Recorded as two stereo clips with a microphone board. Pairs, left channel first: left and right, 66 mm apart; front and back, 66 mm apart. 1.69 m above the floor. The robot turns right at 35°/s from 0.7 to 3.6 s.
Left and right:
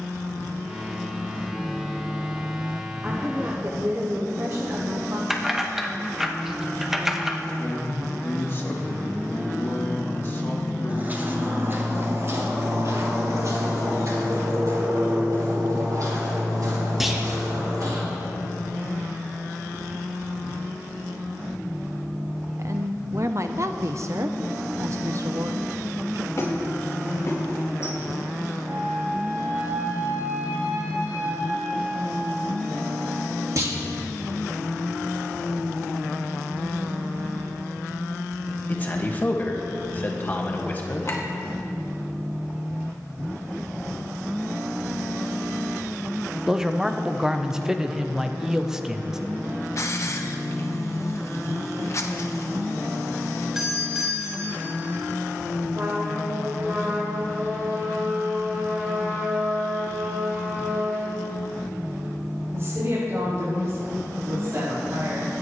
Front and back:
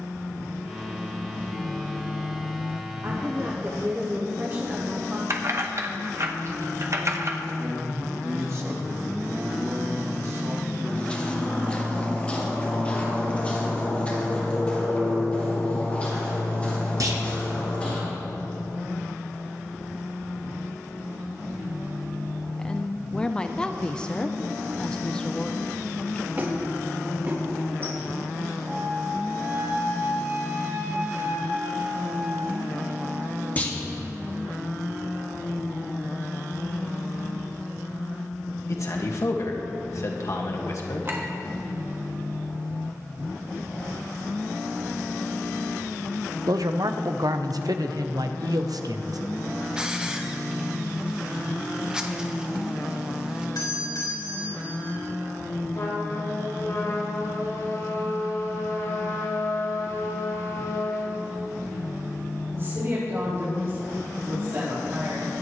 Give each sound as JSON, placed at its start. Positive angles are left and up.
{"t": 3.0, "sound": "a woman speaking", "azimuth_deg": -150, "distance_m": 1.1}
{"t": 5.3, "sound": "keys jangling", "azimuth_deg": -175, "distance_m": 1.1}
{"t": 7.6, "sound": "a man speaking", "azimuth_deg": 140, "distance_m": 2.5}
{"t": 10.9, "sound": "footsteps", "azimuth_deg": -55, "distance_m": 1.8}
{"t": 17.0, "sound": "a clunk", "azimuth_deg": -175, "distance_m": 1.4}
{"t": 22.6, "sound": "a woman speaking", "azimuth_deg": -75, "distance_m": 0.7}
{"t": 26.4, "sound": "a squeak", "azimuth_deg": 130, "distance_m": 4.5}
{"t": 28.7, "sound": "a flute", "azimuth_deg": -140, "distance_m": 4.5}
{"t": 33.6, "sound": "a clunk", "azimuth_deg": -60, "distance_m": 1.8}
{"t": 38.7, "sound": "a man speaking", "azimuth_deg": 30, "distance_m": 1.7}
{"t": 41.0, "sound": "a clink", "azimuth_deg": 130, "distance_m": 2.0}
{"t": 46.5, "sound": "a man speaking", "azimuth_deg": -170, "distance_m": 0.7}
{"t": 49.8, "sound": "a hiss", "azimuth_deg": 105, "distance_m": 1.0}
{"t": 53.5, "sound": "a doorbell", "azimuth_deg": -10, "distance_m": 5.0}
{"t": 55.8, "sound": "a trumpet", "azimuth_deg": -40, "distance_m": 4.0}
{"t": 62.5, "sound": "a woman speaking", "azimuth_deg": -135, "distance_m": 4.5}